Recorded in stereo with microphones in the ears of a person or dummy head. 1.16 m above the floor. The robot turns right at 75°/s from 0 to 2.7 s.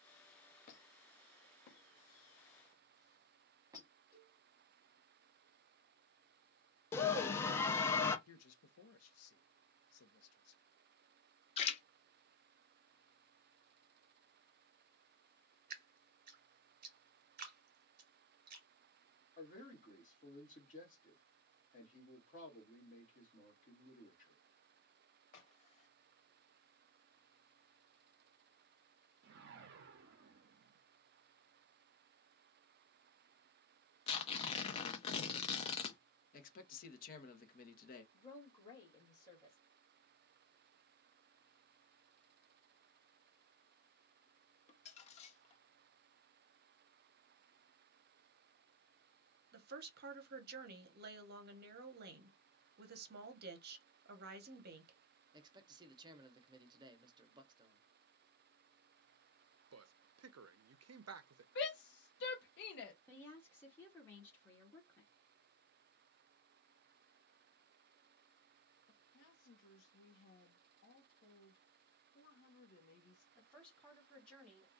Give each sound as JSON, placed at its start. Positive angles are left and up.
{"t": 0.7, "sound": "a squeak", "side_deg": 45, "distance_m": 0.9}
{"t": 4.1, "sound": "a cowbell", "side_deg": -5, "distance_m": 1.9}
{"t": 6.9, "sound": "a scream", "side_deg": 10, "distance_m": 0.5}
{"t": 8.3, "sound": "a man speaking", "side_deg": 75, "distance_m": 0.8}
{"t": 11.6, "sound": "a splash", "side_deg": 30, "distance_m": 1.0}
{"t": 15.7, "sound": "dripping", "side_deg": -50, "distance_m": 0.5}
{"t": 19.4, "sound": "a man speaking", "side_deg": 35, "distance_m": 1.7}
{"t": 25.3, "sound": "a crack", "side_deg": 40, "distance_m": 2.5}
{"t": 29.2, "sound": "a whoosh", "side_deg": -60, "distance_m": 0.6}
{"t": 34.1, "sound": "tearing paper", "side_deg": 30, "distance_m": 0.5}
{"t": 36.3, "sound": "a man speaking", "side_deg": 40, "distance_m": 0.7}
{"t": 38.1, "sound": "a woman speaking", "side_deg": 20, "distance_m": 1.7}
{"t": 44.7, "sound": "crumpling", "side_deg": 30, "distance_m": 0.9}
{"t": 49.5, "sound": "a woman speaking", "side_deg": -55, "distance_m": 0.8}
{"t": 55.3, "sound": "a man speaking", "side_deg": -25, "distance_m": 0.7}
{"t": 59.7, "sound": "a man speaking", "side_deg": -80, "distance_m": 0.5}
{"t": 61.5, "sound": "a shout", "side_deg": 55, "distance_m": 0.7}
{"t": 63.1, "sound": "a woman speaking", "side_deg": 10, "distance_m": 0.7}
{"t": 68.9, "sound": "a woman speaking", "side_deg": 55, "distance_m": 0.9}
{"t": 73.3, "sound": "a woman speaking", "side_deg": 5, "distance_m": 1.9}